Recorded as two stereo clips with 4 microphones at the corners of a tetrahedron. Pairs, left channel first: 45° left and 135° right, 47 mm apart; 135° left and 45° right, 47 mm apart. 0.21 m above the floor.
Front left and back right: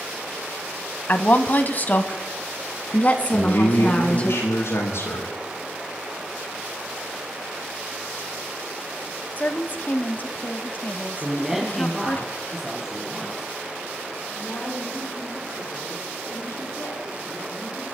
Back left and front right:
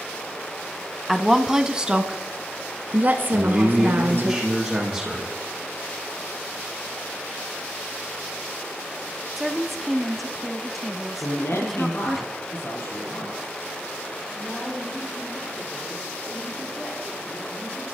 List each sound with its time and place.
1.1 s a woman speaking: 45° left, 1.2 m; by 4.3 s 10° right, 2 m
3.3 s a man speaking: 40° left, 7.5 m
9.4 s a woman speaking: 45° left, 1.2 m
11.2 s a man speaking: 145° left, 4.5 m
14.3 s a woman speaking: 65° left, 9.5 m